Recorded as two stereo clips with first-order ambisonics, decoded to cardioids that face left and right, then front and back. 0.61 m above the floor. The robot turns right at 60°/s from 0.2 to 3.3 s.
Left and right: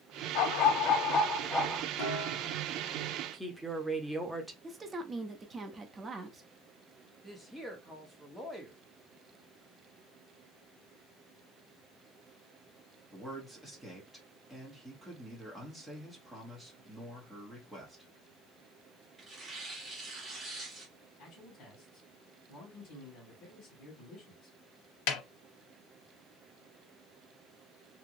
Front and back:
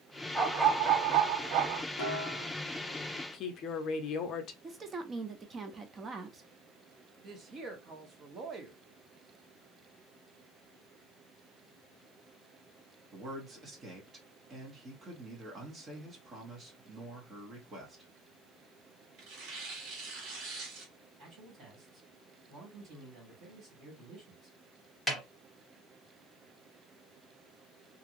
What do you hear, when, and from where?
0.3 s a dog barking: 90° left, 0.7 m; by 1.9 s straight behind, 0.7 m
2.0 s a snare drum: 25° left, 1.6 m; by 2.5 s 55° left, 1.6 m
3.3 s a woman speaking: straight ahead, 0.6 m
4.6 s a woman speaking: 140° right, 0.6 m
7.2 s a woman speaking: 165° left, 0.9 m
13.1 s a man speaking: 155° left, 1.2 m
19.2 s tearing paper: 165° right, 1.9 m
21.2 s a man speaking: 125° left, 1.9 m
25.1 s a snare drum: 85° left, 0.8 m